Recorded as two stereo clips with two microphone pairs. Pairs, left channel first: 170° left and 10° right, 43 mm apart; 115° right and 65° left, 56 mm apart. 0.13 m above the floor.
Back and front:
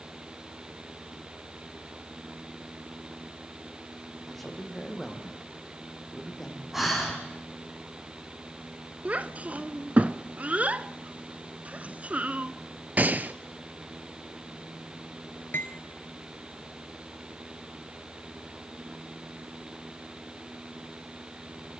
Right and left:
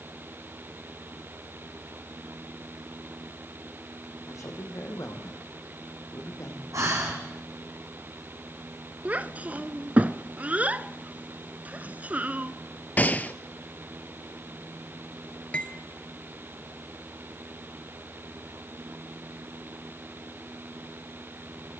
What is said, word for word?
I shall do very well. You'll be better. Nothing. Huh? Nothing.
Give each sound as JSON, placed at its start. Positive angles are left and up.
{"t": 4.3, "sound": "a man speaking", "azimuth_deg": -105, "distance_m": 5.5}
{"t": 6.7, "sound": "breathing", "azimuth_deg": 70, "distance_m": 5.5}
{"t": 9.1, "sound": "a child speaking", "azimuth_deg": 20, "distance_m": 0.8}
{"t": 13.0, "sound": "a gunshot", "azimuth_deg": -60, "distance_m": 0.6}
{"t": 15.5, "sound": "cutlery clinking", "azimuth_deg": 180, "distance_m": 1.5}